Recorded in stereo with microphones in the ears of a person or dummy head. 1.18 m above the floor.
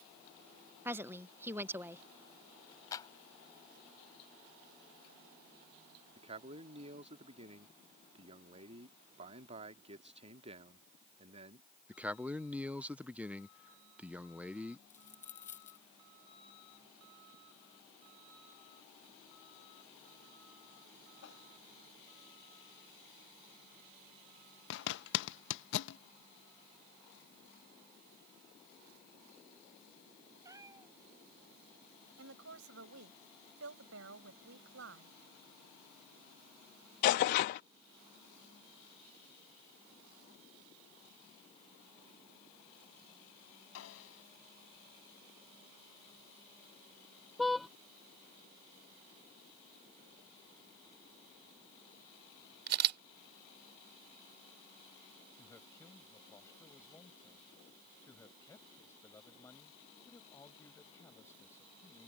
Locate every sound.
0.8 s a woman speaking: centre (ahead or behind)
2.9 s a clap: 30° left (ahead or behind)
6.2 s a man speaking: 40° right (ahead or behind)
11.9 s a man speaking: centre (ahead or behind)
14.9 s a dropped coin: 5° left (ahead or behind)
21.2 s a whoosh: 85° left
24.7 s a zipper: 80° left
30.4 s a cat meowing: 25° right (ahead or behind)
32.2 s a woman speaking: 80° right
37.0 s tearing paper: 50° left (ahead or behind)
43.8 s a snare drum: 75° left (ahead or behind)
47.4 s a car horn: 5° right (ahead or behind)
52.7 s a camera shutter: 55° right (ahead or behind)
55.4 s a man speaking: 25° left (ahead or behind)